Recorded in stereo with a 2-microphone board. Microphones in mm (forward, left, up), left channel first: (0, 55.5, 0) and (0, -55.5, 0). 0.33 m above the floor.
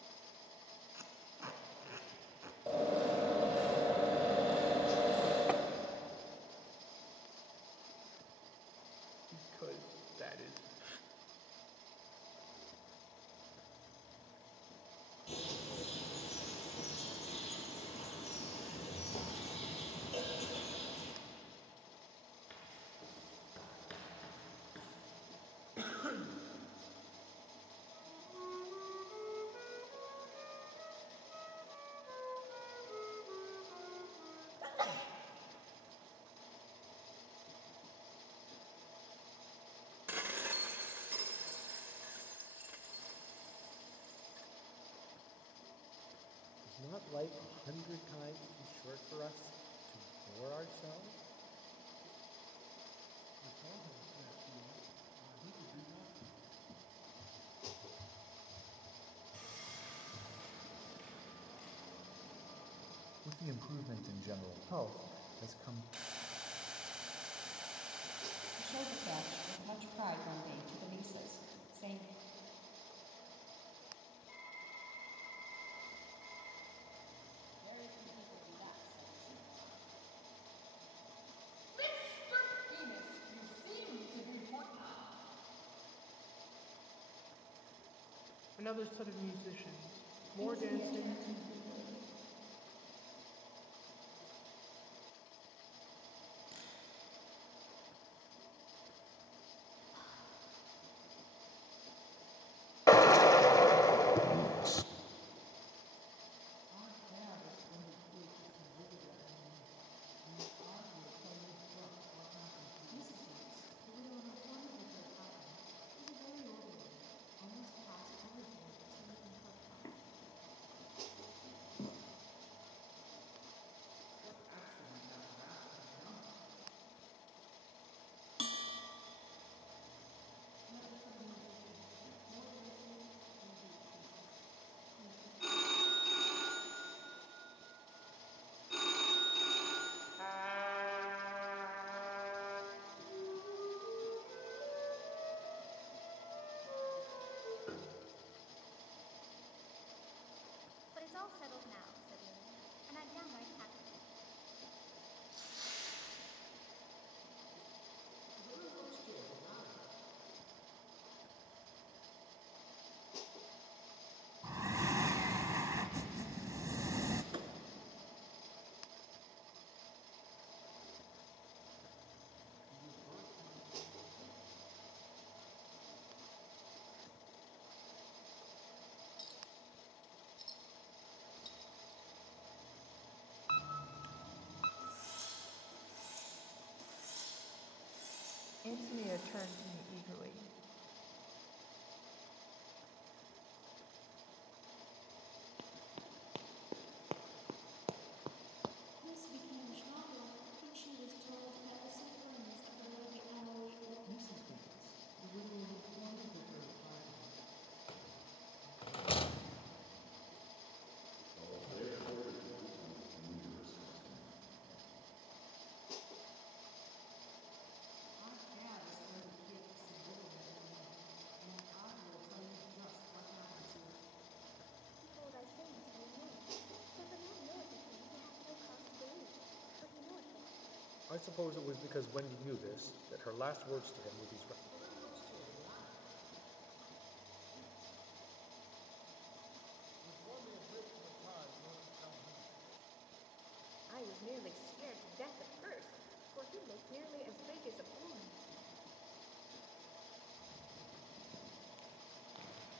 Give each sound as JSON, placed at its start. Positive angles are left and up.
{"t": 0.9, "sound": "tape being pulled", "side_deg": -25, "distance_m": 2.0}
{"t": 2.7, "sound": "a drill", "side_deg": -15, "distance_m": 9.0}
{"t": 5.5, "sound": "tapping", "side_deg": -10, "distance_m": 1.3}
{"t": 9.3, "sound": "a man speaking", "side_deg": -15, "distance_m": 1.2}
{"t": 10.8, "sound": "a gasp", "side_deg": -15, "distance_m": 0.7}
{"t": 15.3, "sound": "a bird", "side_deg": 70, "distance_m": 3.5}
{"t": 20.1, "sound": "a cowbell", "side_deg": -65, "distance_m": 6.5}
{"t": 22.5, "sound": "writing", "side_deg": 10, "distance_m": 5.0}
{"t": 25.8, "sound": "a cough", "side_deg": -20, "distance_m": 1.7}
{"t": 27.9, "sound": "a flute", "side_deg": -15, "distance_m": 1.5}
{"t": 34.6, "sound": "a sneeze", "side_deg": -40, "distance_m": 1.5}
{"t": 40.1, "sound": "dishes clattering", "side_deg": -20, "distance_m": 0.7}
{"t": 46.6, "sound": "a man speaking", "side_deg": 20, "distance_m": 1.0}
{"t": 53.4, "sound": "a man speaking", "side_deg": -45, "distance_m": 1.7}
{"t": 56.2, "sound": "a cupboard door", "side_deg": -35, "distance_m": 2.5}
{"t": 59.3, "sound": "sawing", "side_deg": 5, "distance_m": 6.0}
{"t": 63.2, "sound": "a man speaking", "side_deg": -35, "distance_m": 1.0}
{"t": 65.9, "sound": "a hiss", "side_deg": -10, "distance_m": 0.7}
{"t": 68.6, "sound": "a woman speaking", "side_deg": -55, "distance_m": 2.5}
{"t": 74.3, "sound": "typing on a keyboard", "side_deg": -10, "distance_m": 7.5}
{"t": 77.6, "sound": "a woman speaking", "side_deg": -60, "distance_m": 2.0}
{"t": 81.8, "sound": "a shout", "side_deg": 40, "distance_m": 2.0}
{"t": 84.7, "sound": "whispering", "side_deg": -75, "distance_m": 8.5}
{"t": 88.6, "sound": "a woman speaking", "side_deg": 15, "distance_m": 1.2}
{"t": 90.4, "sound": "a woman speaking", "side_deg": -65, "distance_m": 5.0}
{"t": 96.5, "sound": "a camera shutter", "side_deg": -55, "distance_m": 5.5}
{"t": 99.9, "sound": "whispering", "side_deg": 35, "distance_m": 2.0}
{"t": 102.9, "sound": "a drill", "side_deg": 30, "distance_m": 0.5}
{"t": 106.7, "sound": "a woman speaking", "side_deg": -50, "distance_m": 1.9}
{"t": 112.9, "sound": "a woman speaking", "side_deg": 30, "distance_m": 2.5}
{"t": 119.7, "sound": "footsteps", "side_deg": 30, "distance_m": 1.3}
{"t": 124.2, "sound": "a man speaking", "side_deg": -35, "distance_m": 6.0}
{"t": 128.4, "sound": "a bell", "side_deg": -60, "distance_m": 1.2}
{"t": 130.7, "sound": "a woman speaking", "side_deg": -65, "distance_m": 2.0}
{"t": 135.4, "sound": "a phone ringing", "side_deg": 0, "distance_m": 2.5}
{"t": 140.2, "sound": "a trumpet", "side_deg": 10, "distance_m": 2.5}
{"t": 142.7, "sound": "a flute", "side_deg": 75, "distance_m": 5.0}
{"t": 147.7, "sound": "a piano", "side_deg": 10, "distance_m": 1.4}
{"t": 150.9, "sound": "a woman speaking", "side_deg": 10, "distance_m": 1.4}
{"t": 155.3, "sound": "an explosion", "side_deg": -40, "distance_m": 5.5}
{"t": 158.4, "sound": "a man speaking", "side_deg": 55, "distance_m": 3.5}
{"t": 164.4, "sound": "breathing", "side_deg": -30, "distance_m": 1.0}
{"t": 167.3, "sound": "a thud", "side_deg": -50, "distance_m": 1.0}
{"t": 172.7, "sound": "a man speaking", "side_deg": -35, "distance_m": 2.0}
{"t": 179.2, "sound": "a clink", "side_deg": 45, "distance_m": 1.7}
{"t": 183.5, "sound": "a camera shutter", "side_deg": 65, "distance_m": 0.7}
{"t": 184.8, "sound": "cutlery clinking", "side_deg": -75, "distance_m": 9.0}
{"t": 188.6, "sound": "a woman speaking", "side_deg": 20, "distance_m": 1.0}
{"t": 195.6, "sound": "running footsteps", "side_deg": -80, "distance_m": 2.0}
{"t": 199.0, "sound": "a woman speaking", "side_deg": -75, "distance_m": 3.5}
{"t": 204.1, "sound": "a woman speaking", "side_deg": 60, "distance_m": 3.0}
{"t": 207.9, "sound": "a rattle", "side_deg": 55, "distance_m": 0.5}
{"t": 211.2, "sound": "a man speaking", "side_deg": 45, "distance_m": 5.5}
{"t": 212.8, "sound": "a man speaking", "side_deg": 10, "distance_m": 6.5}
{"t": 218.2, "sound": "a woman speaking", "side_deg": -65, "distance_m": 3.5}
{"t": 225.0, "sound": "a woman speaking", "side_deg": 25, "distance_m": 1.4}
{"t": 231.1, "sound": "a man speaking", "side_deg": 20, "distance_m": 0.9}
{"t": 234.6, "sound": "a man speaking", "side_deg": -55, "distance_m": 3.5}
{"t": 240.0, "sound": "a man speaking", "side_deg": -45, "distance_m": 1.6}
{"t": 243.9, "sound": "a woman speaking", "side_deg": -5, "distance_m": 1.1}
{"t": 250.4, "sound": "footsteps", "side_deg": -35, "distance_m": 5.0}